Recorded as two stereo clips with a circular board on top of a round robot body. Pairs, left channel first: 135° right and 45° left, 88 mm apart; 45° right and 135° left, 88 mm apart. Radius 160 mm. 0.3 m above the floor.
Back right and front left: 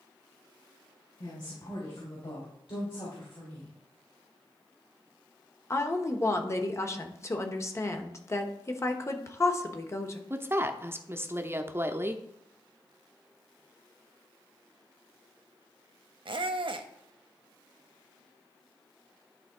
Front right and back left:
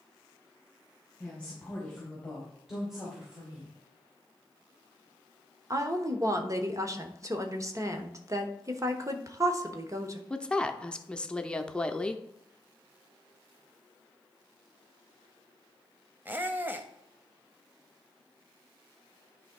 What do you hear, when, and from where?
1.2 s a woman speaking: 115° right, 3.5 m; by 3.7 s 150° right, 3 m
5.7 s a woman speaking: 175° left, 1.2 m
10.3 s a woman speaking: 25° left, 0.9 m
16.2 s a squeak: 65° left, 0.6 m